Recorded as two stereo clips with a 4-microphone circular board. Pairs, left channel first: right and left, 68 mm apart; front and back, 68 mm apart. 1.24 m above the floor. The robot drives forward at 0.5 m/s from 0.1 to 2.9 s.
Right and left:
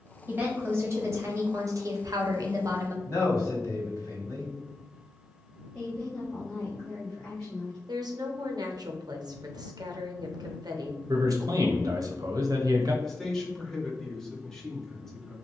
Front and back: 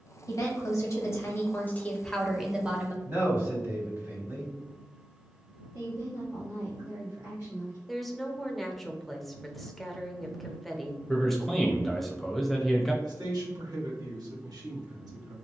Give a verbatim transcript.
He bent closer to the tiny quantity of powder in the bottom of. No, said David faintly. They've been up all night clearing for action like. There's no more natural place for the scattering of confetti. Rivers claimed, I suppose, that he had got. The state should prohibit the use of machine guns in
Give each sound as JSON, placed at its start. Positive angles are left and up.
{"t": 0.3, "sound": "a woman speaking", "azimuth_deg": 30, "distance_m": 1.2}
{"t": 3.0, "sound": "a man speaking", "azimuth_deg": -125, "distance_m": 1.2}
{"t": 5.7, "sound": "a woman speaking", "azimuth_deg": -170, "distance_m": 1.4}
{"t": 7.9, "sound": "a woman speaking", "azimuth_deg": 90, "distance_m": 0.6}
{"t": 11.1, "sound": "a man speaking", "azimuth_deg": 90, "distance_m": 0.7}
{"t": 13.0, "sound": "a man speaking", "azimuth_deg": -175, "distance_m": 1.0}